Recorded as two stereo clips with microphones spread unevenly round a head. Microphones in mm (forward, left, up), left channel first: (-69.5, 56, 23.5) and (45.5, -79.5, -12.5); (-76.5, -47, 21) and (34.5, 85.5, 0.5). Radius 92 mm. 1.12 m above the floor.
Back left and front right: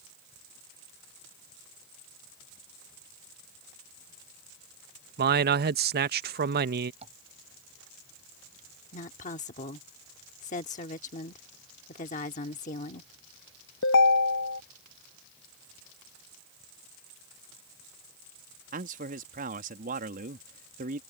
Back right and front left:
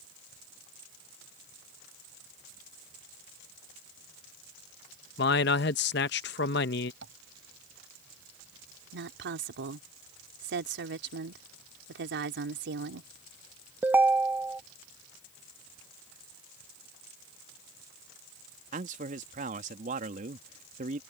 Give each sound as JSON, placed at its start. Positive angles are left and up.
{"t": 5.2, "sound": "a man speaking", "azimuth_deg": -90}
{"t": 7.0, "sound": "tapping", "azimuth_deg": 15}
{"t": 8.9, "sound": "a woman speaking", "azimuth_deg": 75}
{"t": 13.8, "sound": "a ringtone", "azimuth_deg": 135}
{"t": 18.7, "sound": "a man speaking", "azimuth_deg": 0}